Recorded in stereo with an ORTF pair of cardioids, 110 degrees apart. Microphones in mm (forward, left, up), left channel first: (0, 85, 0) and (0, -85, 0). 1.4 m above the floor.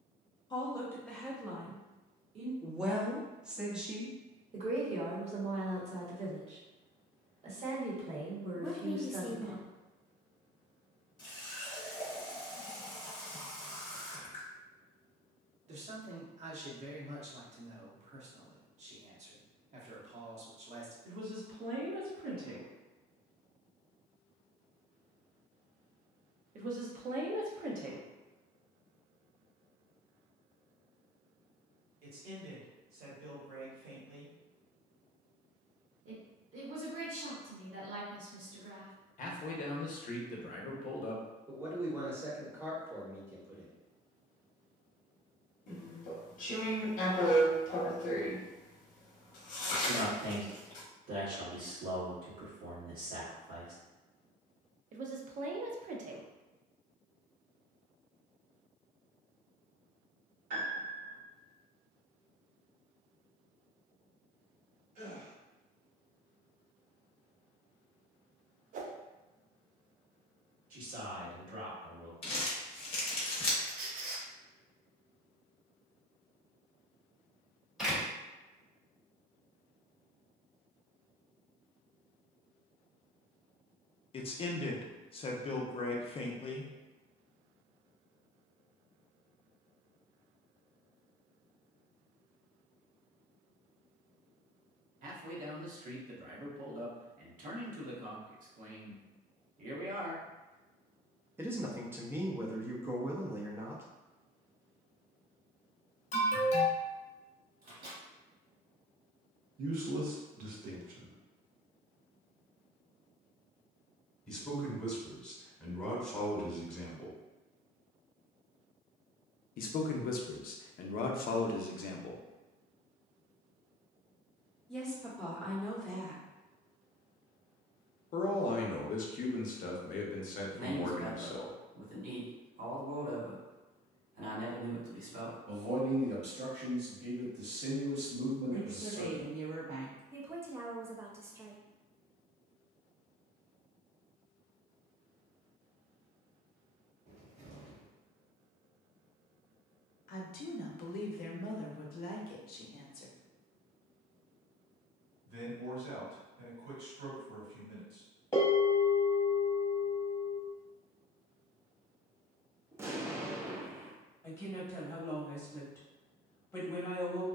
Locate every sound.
0.5 s a woman speaking: 25° left, 0.9 m; by 2.5 s 40° right, 1.1 m
2.6 s a woman speaking: 5° right, 0.8 m
4.5 s a woman speaking: 40° right, 1.1 m
8.6 s a woman speaking: straight ahead, 0.7 m
11.2 s a running tap: 25° left, 1.1 m
15.7 s a man speaking: 40° right, 1.0 m
21.1 s a woman speaking: 65° right, 1.8 m
26.6 s a woman speaking: 55° right, 0.9 m
32.0 s a man speaking: 70° right, 1.6 m
36.0 s a woman speaking: 50° right, 1.2 m
39.2 s a man speaking: 50° left, 0.8 m
41.5 s a man speaking: 15° right, 1.1 m
45.7 s chewing: 50° left, 0.9 m
49.9 s a man speaking: 70° right, 1.3 m
54.9 s a woman speaking: 50° right, 0.6 m
60.5 s a piano: 65° right, 1.5 m
65.0 s a gasp: 55° right, 1.5 m
68.7 s a whoosh: 50° right, 0.5 m
70.7 s a man speaking: 55° right, 1.5 m
72.2 s crumpling: 35° left, 0.9 m
73.6 s a squeak: 70° right, 0.7 m
77.8 s a door slam: straight ahead, 1.1 m
84.1 s a man speaking: 35° left, 0.6 m
95.0 s a man speaking: 55° right, 1.0 m
101.4 s a man speaking: 15° right, 0.7 m
106.1 s an alarm: 45° left, 0.8 m
107.6 s a microwave: 65° right, 1.8 m
109.6 s a man speaking: 65° right, 0.8 m
114.3 s a man speaking: 5° left, 1.3 m
119.6 s a man speaking: 60° left, 0.6 m
124.7 s a woman speaking: 5° left, 1.1 m
128.1 s a man speaking: 50° left, 0.7 m
130.5 s a man speaking: 60° right, 1.7 m
135.5 s a man speaking: 50° right, 1.4 m
138.5 s a woman speaking: 40° right, 0.7 m
140.1 s a woman speaking: 15° right, 0.6 m
147.1 s a cupboard door: 40° right, 0.9 m
150.1 s a woman speaking: 60° left, 0.7 m
155.2 s a man speaking: 70° right, 1.7 m
158.3 s a bell: 15° left, 1.4 m
162.7 s an explosion: 15° right, 0.6 m
164.2 s a woman speaking: 15° left, 1.3 m